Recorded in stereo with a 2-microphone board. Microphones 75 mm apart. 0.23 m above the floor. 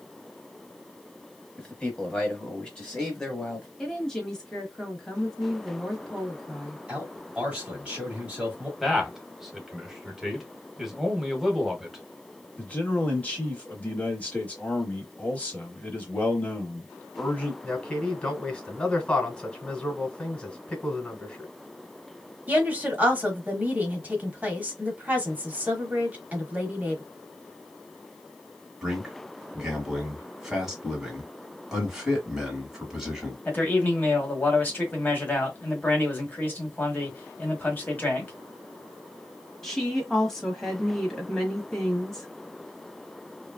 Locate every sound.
1.6 s a man speaking: 10° left (ahead or behind), 1.1 m
3.8 s a woman speaking: 5° left (ahead or behind), 1.1 m
6.9 s a man speaking: 15° right (ahead or behind), 1.7 m
8.8 s a man speaking: 5° right (ahead or behind), 1.0 m
12.6 s a man speaking: 20° left (ahead or behind), 1.2 m
17.6 s a man speaking: 20° left (ahead or behind), 1.2 m
22.5 s a woman speaking: 25° right (ahead or behind), 1.1 m
28.8 s a man speaking: 5° right (ahead or behind), 1.7 m
33.5 s a man speaking: 25° left (ahead or behind), 1.3 m
39.6 s a woman speaking: 5° left (ahead or behind), 1.2 m